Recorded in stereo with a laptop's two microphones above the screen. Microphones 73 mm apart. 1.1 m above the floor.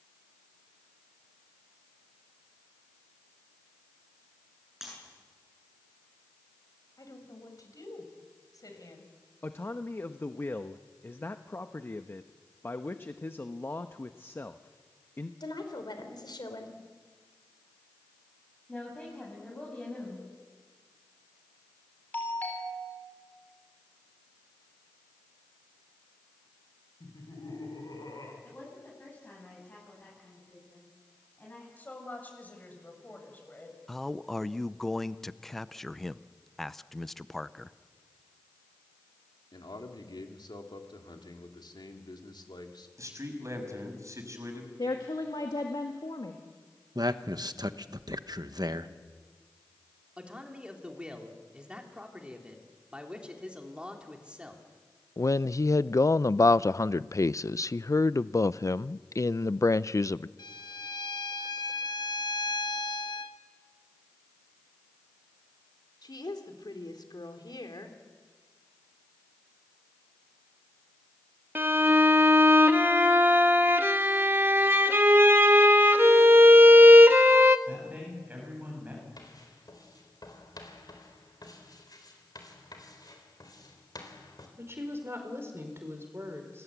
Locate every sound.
4.8 s breaking glass: 5° right (ahead or behind), 8 m
7.0 s a woman speaking: 55° left (ahead or behind), 5.5 m
9.4 s a man speaking: 30° left (ahead or behind), 0.9 m
15.4 s a woman speaking: 75° left (ahead or behind), 3.5 m
18.7 s a woman speaking: 15° left (ahead or behind), 7 m
22.1 s a doorbell: 25° left (ahead or behind), 4 m
27.0 s laughter: 65° left (ahead or behind), 8.5 m
28.4 s a woman speaking: 20° left (ahead or behind), 8.5 m
31.8 s a woman speaking: 20° left (ahead or behind), 7 m
33.9 s a man speaking: 5° left (ahead or behind), 0.6 m
39.5 s a man speaking: 80° left, 3 m
43.0 s a man speaking: 45° right (ahead or behind), 6 m
44.8 s a woman speaking: 75° left (ahead or behind), 1.9 m
47.0 s a man speaking: 65° right (ahead or behind), 1.1 m
50.2 s a man speaking: 15° right (ahead or behind), 3.5 m
55.2 s a man speaking: 45° left (ahead or behind), 0.5 m
60.4 s a violin: 80° left, 1.1 m
66.0 s a woman speaking: 75° left (ahead or behind), 3 m
71.5 s a violin: 30° right (ahead or behind), 1.6 m
77.7 s a man speaking: 20° right (ahead or behind), 8.5 m
79.2 s writing: 60° left (ahead or behind), 4 m
84.6 s a woman speaking: 35° right (ahead or behind), 4.5 m